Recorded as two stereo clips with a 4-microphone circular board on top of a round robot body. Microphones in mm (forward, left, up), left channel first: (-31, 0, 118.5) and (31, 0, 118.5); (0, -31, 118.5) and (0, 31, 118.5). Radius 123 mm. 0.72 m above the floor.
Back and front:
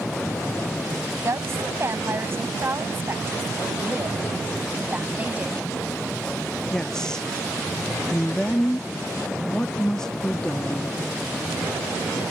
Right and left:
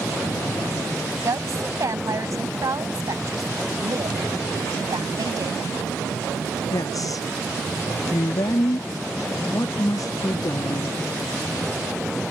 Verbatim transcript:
Ghosts and vampires and foul specters live. That they do. Yes. And then, what must be done?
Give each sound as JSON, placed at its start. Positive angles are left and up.
{"t": 1.2, "sound": "a woman speaking", "azimuth_deg": 50}
{"t": 6.7, "sound": "a woman speaking", "azimuth_deg": -100}